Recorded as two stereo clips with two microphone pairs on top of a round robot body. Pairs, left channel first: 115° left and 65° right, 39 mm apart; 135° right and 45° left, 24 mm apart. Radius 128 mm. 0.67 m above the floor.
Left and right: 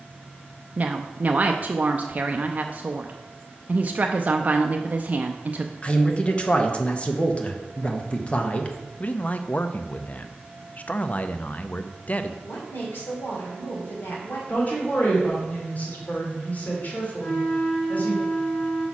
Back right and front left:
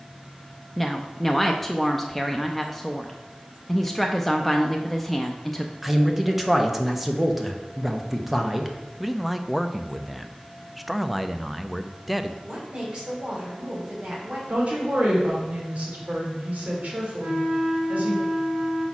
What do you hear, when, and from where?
0.8 s a woman speaking: 50° right, 0.6 m
5.8 s a man speaking: 120° left, 1.1 m
9.0 s a man speaking: 130° left, 0.6 m
12.4 s a woman speaking: 100° left, 3.5 m
14.5 s a woman speaking: 70° left, 2.5 m
17.1 s a flute: 50° left, 3 m